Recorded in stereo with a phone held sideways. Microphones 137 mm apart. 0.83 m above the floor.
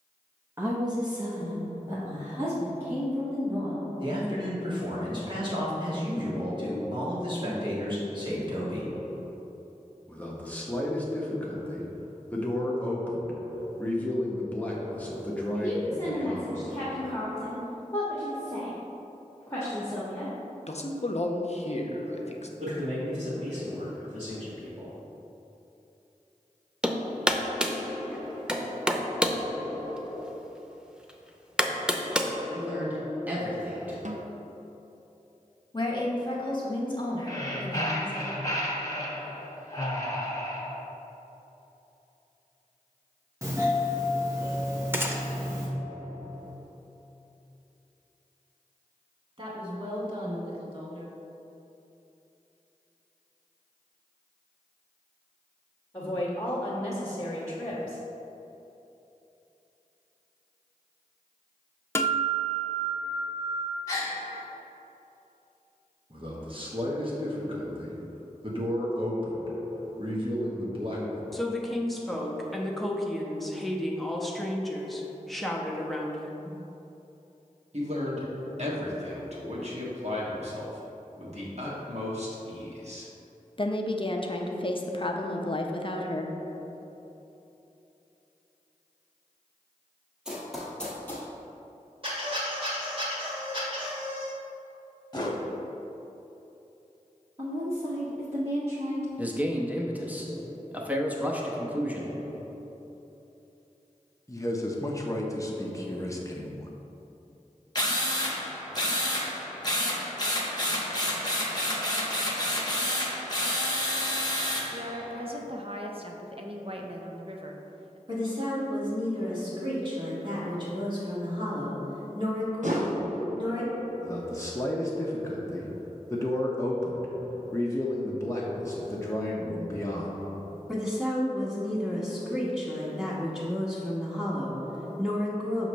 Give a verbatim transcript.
I was a son, but my husband came from the north. The afternoon performance passed off as usual to all of the spectators save Toby. Without the slightest difficulty, the door opened, revealing the blackness of the If you drying could send a message to Captain Carlton, what would you say? Questioned Sylvia. Doesn't belong here, I think so. Look at the magnificent lacework of this ancient people. We learned everything. Wherein Freckles wins honor and finds That was well done, little daughter. Avoid all unnecessary trips. Without the slightest difficulty, the door opened, revealing the blackness. So the king spoke, and the Colchians, hating all strangers, shouted around him. He learned everything to which he applied himself with the utmost ease. Then they began trying to face the problem of life without her. On one side is the man trying to... This gained impetus. Affairs rushed to conclusion. He has as much right to speak here as anyone. For the sound was neither a screech like that which arose from the hollow, nor a groan, nor a... Without the slightest difficulty, the door opened, revealing the blackness of the drying room beyond. For the sound was neither a screech like that which arose from the hollow, nor a groan.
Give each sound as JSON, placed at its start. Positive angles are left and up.
{"t": 0.6, "sound": "a woman speaking", "side_deg": -20, "distance_m": 1.0}
{"t": 4.0, "sound": "a man speaking", "side_deg": -35, "distance_m": 1.7}
{"t": 10.1, "sound": "a man speaking", "side_deg": 10, "distance_m": 1.0}
{"t": 15.5, "sound": "a woman speaking", "side_deg": 20, "distance_m": 1.2}
{"t": 20.7, "sound": "a man speaking", "side_deg": 50, "distance_m": 0.7}
{"t": 22.6, "sound": "a man speaking", "side_deg": -45, "distance_m": 1.9}
{"t": 26.8, "sound": "hammering", "side_deg": -5, "distance_m": 0.5}
{"t": 32.5, "sound": "a man speaking", "side_deg": -10, "distance_m": 0.9}
{"t": 34.0, "sound": "a snare drum", "side_deg": -60, "distance_m": 0.6}
{"t": 35.7, "sound": "a woman speaking", "side_deg": 35, "distance_m": 1.3}
{"t": 37.3, "sound": "breathing", "side_deg": 25, "distance_m": 1.0}
{"t": 43.4, "sound": "a doorbell", "side_deg": -20, "distance_m": 1.0}
{"t": 44.9, "sound": "a gunshot", "side_deg": -15, "distance_m": 0.6}
{"t": 49.4, "sound": "a woman speaking", "side_deg": -40, "distance_m": 1.6}
{"t": 55.9, "sound": "a woman speaking", "side_deg": 25, "distance_m": 1.1}
{"t": 62.0, "sound": "a guitar", "side_deg": 20, "distance_m": 0.6}
{"t": 63.9, "sound": "a gasp", "side_deg": 25, "distance_m": 1.3}
{"t": 66.1, "sound": "a man speaking", "side_deg": -40, "distance_m": 1.1}
{"t": 71.3, "sound": "a woman speaking", "side_deg": 0, "distance_m": 0.8}
{"t": 77.7, "sound": "a man speaking", "side_deg": -50, "distance_m": 1.5}
{"t": 83.6, "sound": "a woman speaking", "side_deg": 40, "distance_m": 0.5}
{"t": 90.2, "sound": "running footsteps", "side_deg": -5, "distance_m": 1.4}
{"t": 92.0, "sound": "a squeak", "side_deg": -40, "distance_m": 1.9}
{"t": 95.1, "sound": "a whoosh", "side_deg": 30, "distance_m": 0.8}
{"t": 97.4, "sound": "a woman speaking", "side_deg": -45, "distance_m": 1.1}
{"t": 99.2, "sound": "a man speaking", "side_deg": -10, "distance_m": 0.8}
{"t": 104.3, "sound": "a man speaking", "side_deg": 25, "distance_m": 0.7}
{"t": 107.8, "sound": "a drill", "side_deg": 30, "distance_m": 1.1}
{"t": 114.7, "sound": "a woman speaking", "side_deg": -40, "distance_m": 0.6}
{"t": 118.1, "sound": "a woman speaking", "side_deg": -35, "distance_m": 2.0}
{"t": 122.6, "sound": "a whoosh", "side_deg": -60, "distance_m": 1.1}
{"t": 124.0, "sound": "a man speaking", "side_deg": 20, "distance_m": 0.7}
{"t": 130.7, "sound": "a woman speaking", "side_deg": -5, "distance_m": 1.0}